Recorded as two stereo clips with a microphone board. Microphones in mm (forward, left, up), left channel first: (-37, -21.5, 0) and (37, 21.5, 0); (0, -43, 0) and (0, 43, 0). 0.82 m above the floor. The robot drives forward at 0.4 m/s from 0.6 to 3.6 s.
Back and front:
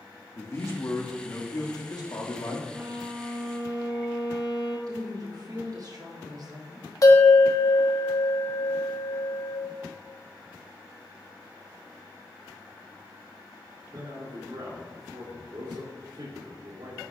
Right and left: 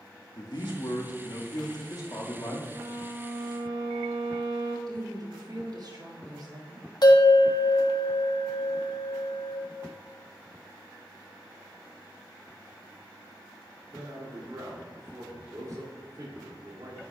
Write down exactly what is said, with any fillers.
With these words, Pinocchio took his father by the hand. Do you feel the strongest then? Get out of the ground before it goes up the figure of the white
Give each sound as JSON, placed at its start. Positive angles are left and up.
{"t": 0.3, "sound": "a man speaking", "azimuth_deg": -100, "distance_m": 1.4}
{"t": 2.7, "sound": "a violin", "azimuth_deg": 100, "distance_m": 2.5}
{"t": 4.9, "sound": "a woman speaking", "azimuth_deg": 60, "distance_m": 1.8}
{"t": 7.0, "sound": "a bell", "azimuth_deg": -110, "distance_m": 1.2}
{"t": 13.9, "sound": "a man speaking", "azimuth_deg": 50, "distance_m": 2.5}